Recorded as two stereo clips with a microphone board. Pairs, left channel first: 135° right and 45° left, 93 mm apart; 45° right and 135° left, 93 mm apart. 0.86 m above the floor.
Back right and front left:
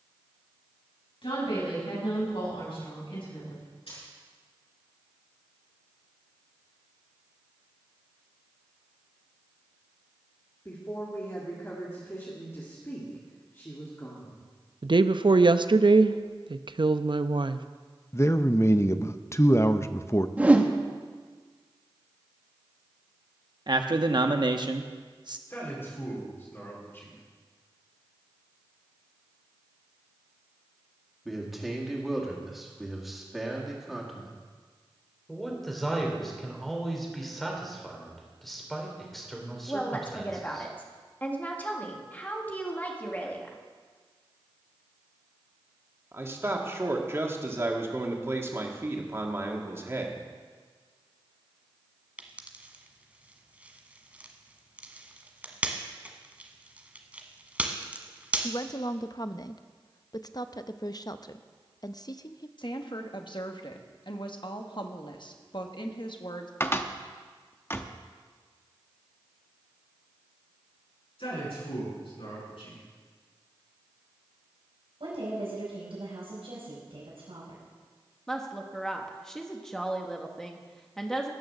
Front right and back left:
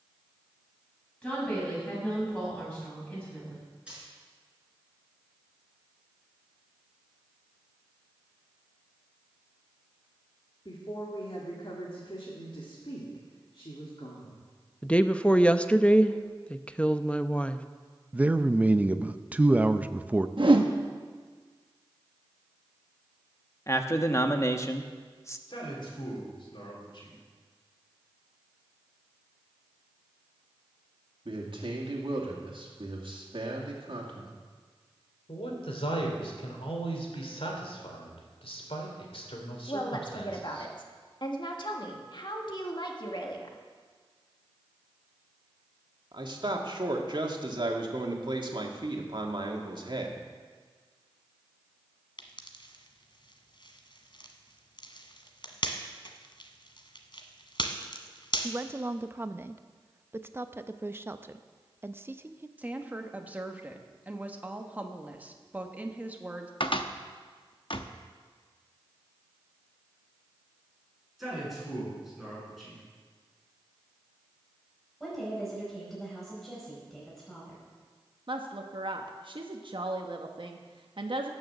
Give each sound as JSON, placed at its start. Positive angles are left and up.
{"t": 1.2, "sound": "a woman speaking", "azimuth_deg": -125, "distance_m": 7.0}
{"t": 3.9, "sound": "a dropped coin", "azimuth_deg": -145, "distance_m": 6.0}
{"t": 10.7, "sound": "a woman speaking", "azimuth_deg": -75, "distance_m": 2.0}
{"t": 14.8, "sound": "a woman speaking", "azimuth_deg": 30, "distance_m": 0.6}
{"t": 18.1, "sound": "a man speaking", "azimuth_deg": -165, "distance_m": 0.5}
{"t": 20.4, "sound": "a whoosh", "azimuth_deg": 115, "distance_m": 1.0}
{"t": 23.7, "sound": "a man speaking", "azimuth_deg": 10, "distance_m": 1.0}
{"t": 25.5, "sound": "a man speaking", "azimuth_deg": -75, "distance_m": 3.0}
{"t": 31.2, "sound": "a man speaking", "azimuth_deg": 135, "distance_m": 2.0}
{"t": 35.3, "sound": "a man speaking", "azimuth_deg": -50, "distance_m": 3.0}
{"t": 39.7, "sound": "a woman speaking", "azimuth_deg": -65, "distance_m": 1.8}
{"t": 46.1, "sound": "a man speaking", "azimuth_deg": 105, "distance_m": 1.8}
{"t": 52.2, "sound": "a pop", "azimuth_deg": -30, "distance_m": 1.3}
{"t": 58.4, "sound": "a woman speaking", "azimuth_deg": -165, "distance_m": 0.6}
{"t": 62.6, "sound": "a woman speaking", "azimuth_deg": -155, "distance_m": 1.2}
{"t": 66.6, "sound": "a cupboard door", "azimuth_deg": -70, "distance_m": 0.8}
{"t": 71.2, "sound": "a man speaking", "azimuth_deg": -135, "distance_m": 7.5}
{"t": 75.0, "sound": "a woman speaking", "azimuth_deg": 40, "distance_m": 5.0}
{"t": 78.3, "sound": "a woman speaking", "azimuth_deg": 140, "distance_m": 1.1}